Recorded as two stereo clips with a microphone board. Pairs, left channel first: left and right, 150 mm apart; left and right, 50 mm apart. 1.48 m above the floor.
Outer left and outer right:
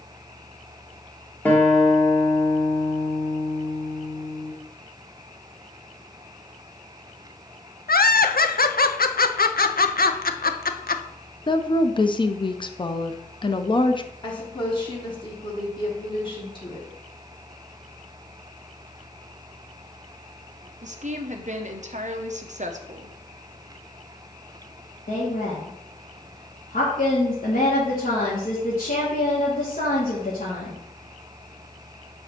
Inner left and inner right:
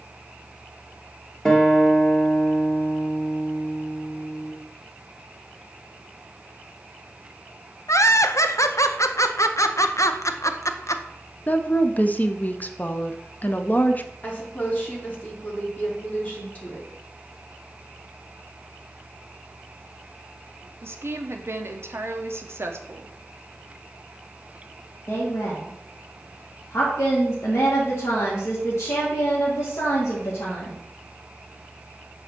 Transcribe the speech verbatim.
Several busy weeks followed, and a large... I suppose she must equally be a pollution to it. The scheme had been entirely successful. They read, Hopkins, a man of the times, is the champion of the signs of the time.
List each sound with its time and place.
1.4 s a guitar: 10° left (ahead or behind), 1.2 m
7.9 s laughter: 80° left, 0.6 m
11.5 s a woman speaking: 35° left (ahead or behind), 0.5 m
14.2 s a woman speaking: 30° left (ahead or behind), 1.3 m
20.8 s a woman speaking: 50° right (ahead or behind), 0.7 m
25.1 s a woman speaking: 70° left (ahead or behind), 1.4 m